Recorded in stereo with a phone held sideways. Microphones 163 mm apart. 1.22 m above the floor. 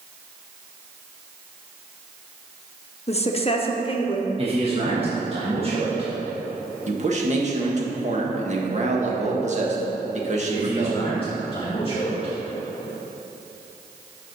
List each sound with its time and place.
3.1 s a woman speaking: 40° left (ahead or behind), 0.7 m; by 4.3 s 30° left (ahead or behind), 1.3 m
4.4 s a man speaking: 35° right (ahead or behind), 1.3 m
6.9 s a man speaking: 45° right (ahead or behind), 1.4 m
10.5 s a man speaking: 35° left (ahead or behind), 1.7 m